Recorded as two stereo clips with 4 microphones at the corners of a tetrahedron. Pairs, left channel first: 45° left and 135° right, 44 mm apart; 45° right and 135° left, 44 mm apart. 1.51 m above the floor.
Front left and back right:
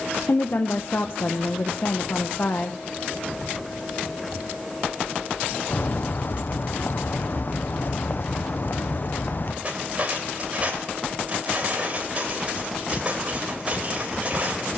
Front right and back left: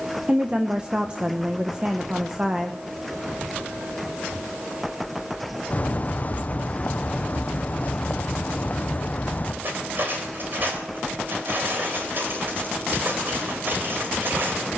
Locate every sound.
0.3 s a woman speaking: 70° left, 0.9 m
5.7 s a bird: 10° left, 0.6 m
9.6 s cutlery clinking: 170° left, 3.5 m